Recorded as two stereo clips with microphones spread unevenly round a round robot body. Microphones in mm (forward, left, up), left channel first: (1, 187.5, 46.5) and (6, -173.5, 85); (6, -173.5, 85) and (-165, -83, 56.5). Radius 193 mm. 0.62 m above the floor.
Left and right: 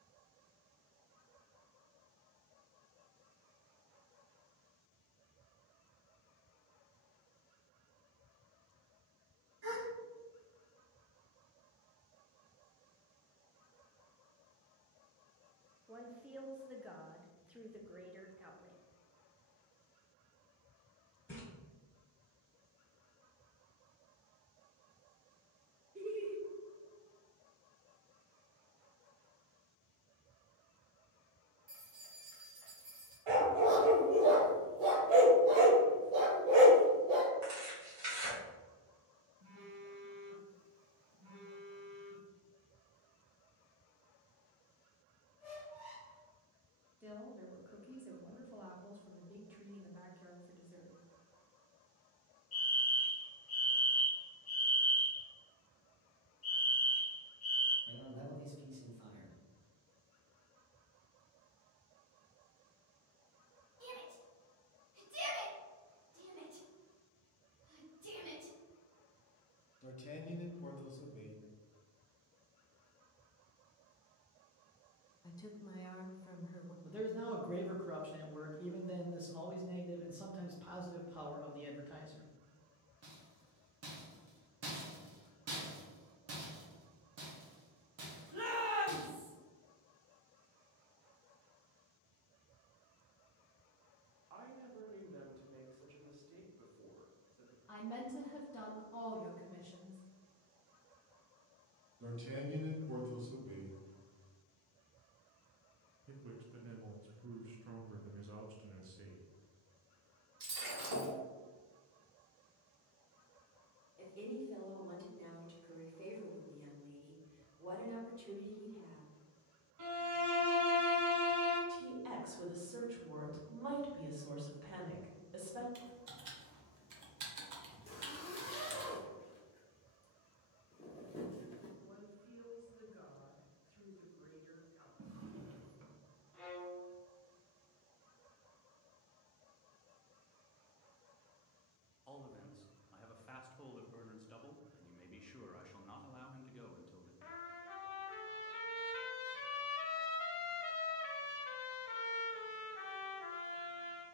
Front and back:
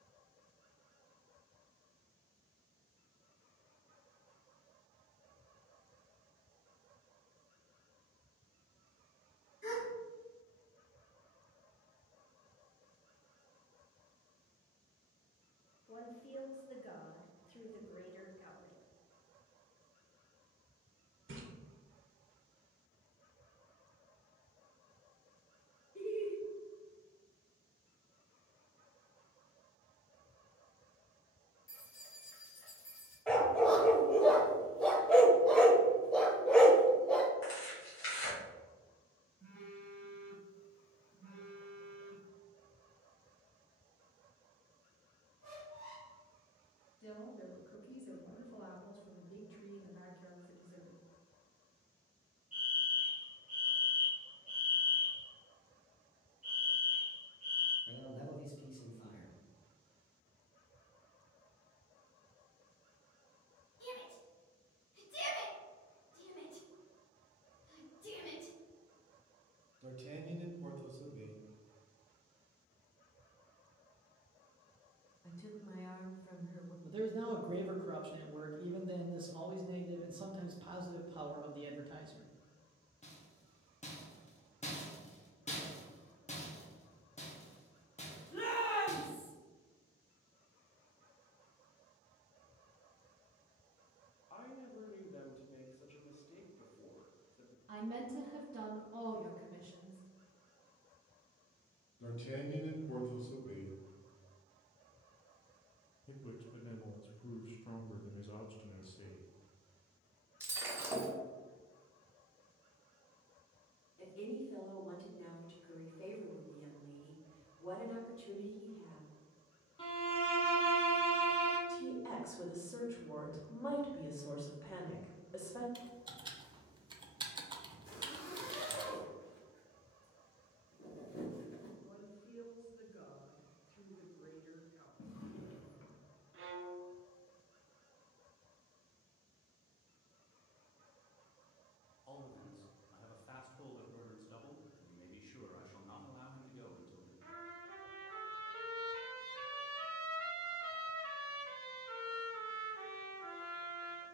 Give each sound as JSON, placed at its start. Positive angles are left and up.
{"t": 9.6, "sound": "a gasp", "azimuth_deg": -85, "distance_m": 1.9}
{"t": 15.9, "sound": "a woman speaking", "azimuth_deg": 5, "distance_m": 0.6}
{"t": 21.3, "sound": "a splash", "azimuth_deg": 175, "distance_m": 1.1}
{"t": 25.9, "sound": "laughter", "azimuth_deg": -30, "distance_m": 0.7}
{"t": 31.7, "sound": "keys jangling", "azimuth_deg": -50, "distance_m": 1.5}
{"t": 33.3, "sound": "a dog barking", "azimuth_deg": -110, "distance_m": 0.9}
{"t": 37.4, "sound": "tearing paper", "azimuth_deg": -45, "distance_m": 1.9}
{"t": 39.4, "sound": "a phone buzzing", "azimuth_deg": -110, "distance_m": 1.9}
{"t": 45.4, "sound": "a squeak", "azimuth_deg": -5, "distance_m": 1.4}
{"t": 47.0, "sound": "a woman speaking", "azimuth_deg": 0, "distance_m": 1.1}
{"t": 52.5, "sound": "a fire alarm", "azimuth_deg": 95, "distance_m": 1.7}
{"t": 57.9, "sound": "a man speaking", "azimuth_deg": -60, "distance_m": 1.5}
{"t": 63.8, "sound": "a shout", "azimuth_deg": -40, "distance_m": 1.6}
{"t": 69.8, "sound": "a man speaking", "azimuth_deg": 145, "distance_m": 0.8}
{"t": 75.2, "sound": "a woman speaking", "azimuth_deg": 50, "distance_m": 0.6}
{"t": 76.8, "sound": "a man speaking", "azimuth_deg": 175, "distance_m": 0.6}
{"t": 83.0, "sound": "a rattle", "azimuth_deg": -75, "distance_m": 1.1}
{"t": 88.3, "sound": "a shout", "azimuth_deg": -95, "distance_m": 1.6}
{"t": 94.3, "sound": "a woman speaking", "azimuth_deg": -90, "distance_m": 0.9}
{"t": 97.7, "sound": "a woman speaking", "azimuth_deg": 170, "distance_m": 0.8}
{"t": 102.0, "sound": "a man speaking", "azimuth_deg": -35, "distance_m": 1.0}
{"t": 106.1, "sound": "a man speaking", "azimuth_deg": -85, "distance_m": 0.6}
{"t": 110.4, "sound": "breaking glass", "azimuth_deg": -125, "distance_m": 1.5}
{"t": 114.0, "sound": "a woman speaking", "azimuth_deg": -20, "distance_m": 1.7}
{"t": 119.8, "sound": "a violin", "azimuth_deg": -90, "distance_m": 1.1}
{"t": 121.7, "sound": "a woman speaking", "azimuth_deg": -110, "distance_m": 1.7}
{"t": 125.8, "sound": "typing on a keyboard", "azimuth_deg": -135, "distance_m": 0.7}
{"t": 127.9, "sound": "a zipper", "azimuth_deg": 20, "distance_m": 0.9}
{"t": 131.8, "sound": "a woman speaking", "azimuth_deg": -60, "distance_m": 1.5}
{"t": 135.0, "sound": "a drawer", "azimuth_deg": -35, "distance_m": 0.6}
{"t": 136.3, "sound": "a violin", "azimuth_deg": 180, "distance_m": 0.6}
{"t": 142.1, "sound": "a man speaking", "azimuth_deg": 25, "distance_m": 0.6}
{"t": 147.2, "sound": "a trumpet", "azimuth_deg": 120, "distance_m": 0.8}